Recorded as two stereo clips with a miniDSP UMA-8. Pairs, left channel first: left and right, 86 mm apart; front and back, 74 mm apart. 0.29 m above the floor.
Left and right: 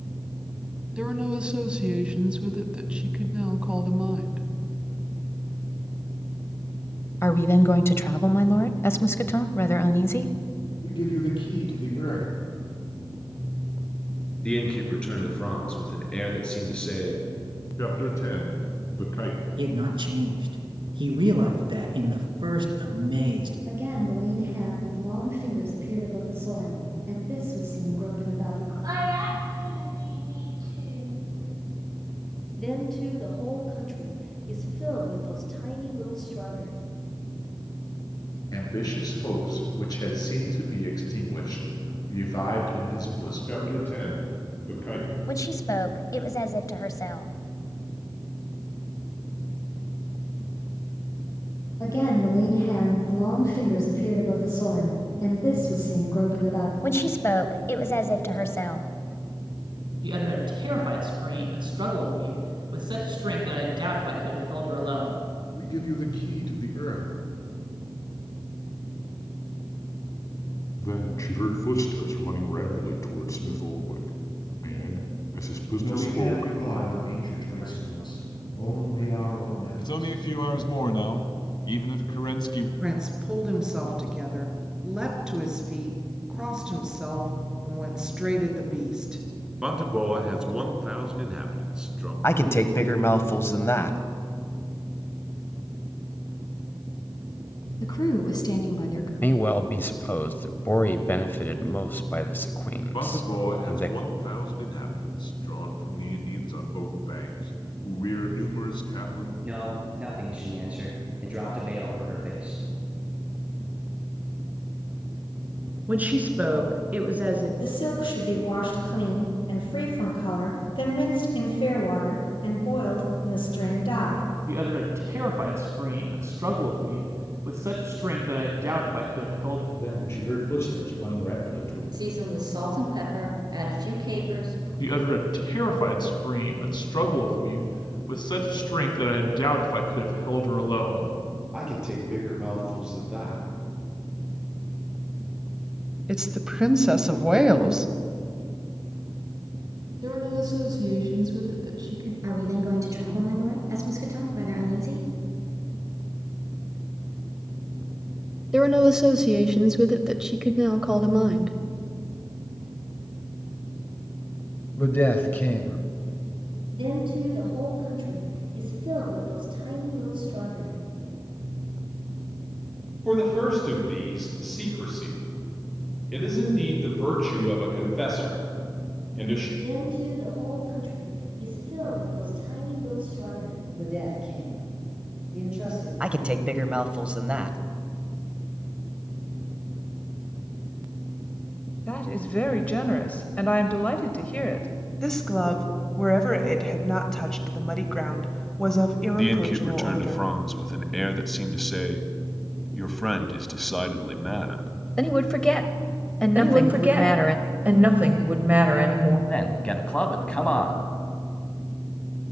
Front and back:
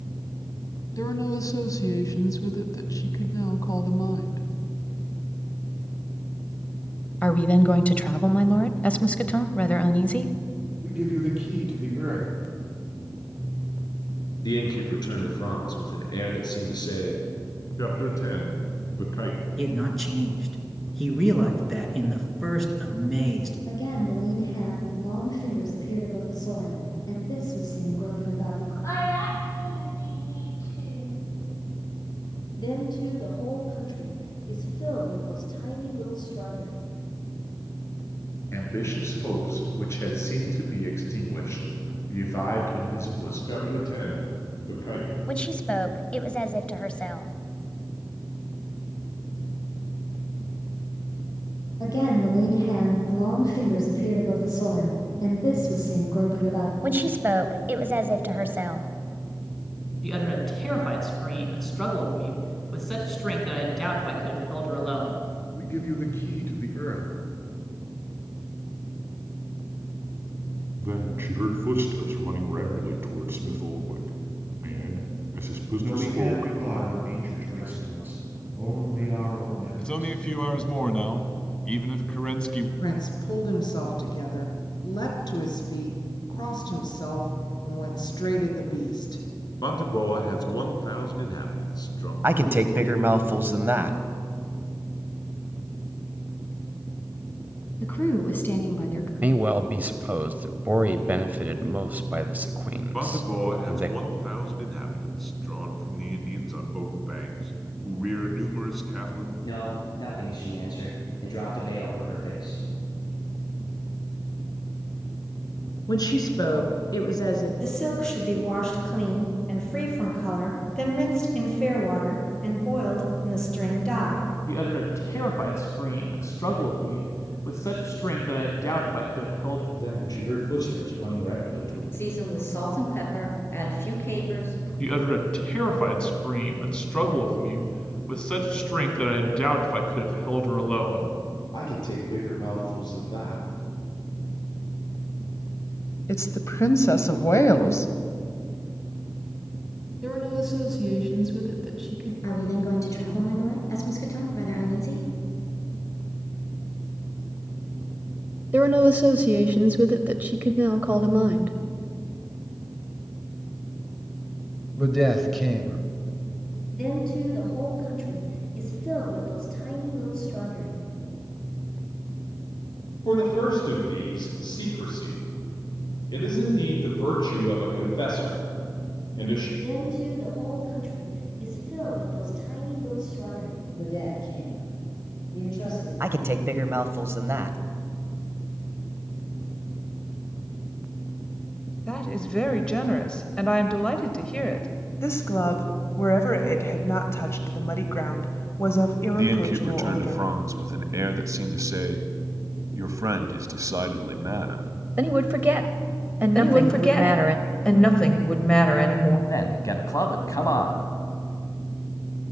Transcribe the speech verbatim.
There were no associations with it that she could now call to mind. Are we then going to travel, my lord? Asked Mousqueton, rather uneasy. We give you the key to the earth. The innkeep returned to France with an air that seemed to say, Chapter ten, The Kite. He had not changed. He realized that in the first amazed. Again, the lean hand with long fingers appeared above the soil, and this was seen growing without. I actually need to. Then, too, the whole country is filled with those tiny little strawberries. Ambitious hopes, which had seemed to be extinguished, revived in his bosom. Chapter ten, The Kite. When she spoke, it was as if to herself. Again, the lean hand and long fingers appeared above the soil, and this was seen groping about. When she spoke, it was as if to herself. She uttered a terrified scream and struggled with me with such strength that I doubt if I could have held her alone. We give you the key to the earth. Then she heard footsteps running rapidly towards Smith Oldwick, and as his pistol spoke, it's only a few hours more now, even if Kerensky... Prince pulled himself together, leapt to his feet, crossed himself, and went straight at the beast. Montaboa has one thousand inhabitants. Drunk. I can take bigger mouthfuls than that. The crew was standing by their... It may well be supposed that Bori benefited most by this acquaintance. Montaboa has they... one thousand inhabitants, drawn from the Indians on both banks, who rear numerous cattle. No, nothing, she answered, and dropped the veil over her face. When she spoke, it was as if the silk should be washed clean and free from color, then rinsed in fair water and boiled in the string dye. He uttered a terrified scream and struggled with me with such strength that I doubt if I could have held her. Then she heard footsteps running rapidly. Season with salt and pepper, add a few capers. He uttered a terrified scream and struggled with me with such strength that I doubt if I could have held her alone. I can take bigger mouthfuls than that. It's the Princess of Wales. There were no associations with it that she could... Are we then going to travel, my lord? Asked Mousqueton, rather uneasy. There were no associations with it that she could now call to mind. But death came. Then, too, the whole country is filled with those tiny little strawberries. For the first of these, secrecy. It is indeed the virtue of a confessor, and a sh- Then, too, the whole country is filled with those tiny little strawberries. The death came. We entrusted. I can take bigger mouthfuls than that. That is very generous, and I am delighted to hear it. This glove, wherever it had not touched the muddy ground, was of irreproachable The innkeep returned odor. to Franz with an air that seemed to say, Your friend is decidedly mad. Then he would forget, and nothing would forget. matter, and nothing would matter anymore. Then get a club and come on.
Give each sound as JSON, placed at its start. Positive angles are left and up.
{"t": 1.0, "sound": "a woman speaking", "azimuth_deg": -15, "distance_m": 1.8}
{"t": 7.2, "sound": "a woman speaking", "azimuth_deg": 55, "distance_m": 1.1}
{"t": 10.8, "sound": "a man speaking", "azimuth_deg": 95, "distance_m": 7.5}
{"t": 14.4, "sound": "a man speaking", "azimuth_deg": 10, "distance_m": 4.5}
{"t": 17.8, "sound": "a man speaking", "azimuth_deg": 35, "distance_m": 3.0}
{"t": 19.6, "sound": "a man speaking", "azimuth_deg": -90, "distance_m": 3.5}
{"t": 23.7, "sound": "a woman speaking", "azimuth_deg": -30, "distance_m": 7.0}
{"t": 28.8, "sound": "a child speaking", "azimuth_deg": -45, "distance_m": 8.0}
{"t": 32.6, "sound": "a woman speaking", "azimuth_deg": 5, "distance_m": 5.0}
{"t": 38.5, "sound": "a man speaking", "azimuth_deg": 50, "distance_m": 5.5}
{"t": 43.5, "sound": "a man speaking", "azimuth_deg": 25, "distance_m": 6.5}
{"t": 45.3, "sound": "a woman speaking", "azimuth_deg": 70, "distance_m": 1.4}
{"t": 51.8, "sound": "a woman speaking", "azimuth_deg": 40, "distance_m": 8.0}
{"t": 56.8, "sound": "a woman speaking", "azimuth_deg": 135, "distance_m": 1.6}
{"t": 60.0, "sound": "a man speaking", "azimuth_deg": -85, "distance_m": 3.5}
{"t": 65.6, "sound": "a man speaking", "azimuth_deg": 55, "distance_m": 4.5}
{"t": 70.8, "sound": "a man speaking", "azimuth_deg": 130, "distance_m": 2.5}
{"t": 75.8, "sound": "a man speaking", "azimuth_deg": 110, "distance_m": 6.0}
{"t": 79.8, "sound": "a man speaking", "azimuth_deg": 75, "distance_m": 2.0}
{"t": 82.8, "sound": "a woman speaking", "azimuth_deg": -10, "distance_m": 4.0}
{"t": 89.6, "sound": "a man speaking", "azimuth_deg": -10, "distance_m": 3.0}
{"t": 92.2, "sound": "a man speaking", "azimuth_deg": 135, "distance_m": 1.5}
{"t": 97.8, "sound": "a woman speaking", "azimuth_deg": 60, "distance_m": 3.0}
{"t": 99.2, "sound": "a man speaking", "azimuth_deg": 135, "distance_m": 1.0}
{"t": 102.9, "sound": "a man speaking", "azimuth_deg": 90, "distance_m": 3.5}
{"t": 109.4, "sound": "a man speaking", "azimuth_deg": -15, "distance_m": 4.5}
{"t": 115.9, "sound": "a woman speaking", "azimuth_deg": -20, "distance_m": 3.0}
{"t": 117.6, "sound": "a woman speaking", "azimuth_deg": 80, "distance_m": 6.5}
{"t": 124.5, "sound": "a man speaking", "azimuth_deg": -40, "distance_m": 1.9}
{"t": 129.8, "sound": "a man speaking", "azimuth_deg": 30, "distance_m": 5.5}
{"t": 131.9, "sound": "a woman speaking", "azimuth_deg": -60, "distance_m": 5.5}
{"t": 134.8, "sound": "a man speaking", "azimuth_deg": 75, "distance_m": 3.0}
{"t": 141.5, "sound": "a man speaking", "azimuth_deg": -10, "distance_m": 7.0}
{"t": 146.1, "sound": "a woman speaking", "azimuth_deg": -10, "distance_m": 1.4}
{"t": 150.0, "sound": "a woman speaking", "azimuth_deg": -95, "distance_m": 2.5}
{"t": 152.2, "sound": "a woman speaking", "azimuth_deg": -40, "distance_m": 5.5}
{"t": 158.5, "sound": "a woman speaking", "azimuth_deg": -165, "distance_m": 0.9}
{"t": 164.8, "sound": "a man speaking", "azimuth_deg": 85, "distance_m": 1.6}
{"t": 166.7, "sound": "a woman speaking", "azimuth_deg": -85, "distance_m": 7.0}
{"t": 173.1, "sound": "a man speaking", "azimuth_deg": 0, "distance_m": 8.0}
{"t": 179.6, "sound": "a woman speaking", "azimuth_deg": -95, "distance_m": 7.5}
{"t": 183.8, "sound": "a man speaking", "azimuth_deg": -10, "distance_m": 8.5}
{"t": 186.0, "sound": "a man speaking", "azimuth_deg": -155, "distance_m": 1.4}
{"t": 191.9, "sound": "a woman speaking", "azimuth_deg": 55, "distance_m": 1.3}
{"t": 195.0, "sound": "a woman speaking", "azimuth_deg": 10, "distance_m": 1.5}
{"t": 199.2, "sound": "a man speaking", "azimuth_deg": 180, "distance_m": 1.6}
{"t": 205.0, "sound": "a woman speaking", "azimuth_deg": 160, "distance_m": 1.0}
{"t": 206.3, "sound": "a woman speaking", "azimuth_deg": -60, "distance_m": 1.5}
{"t": 209.3, "sound": "a man speaking", "azimuth_deg": 20, "distance_m": 2.5}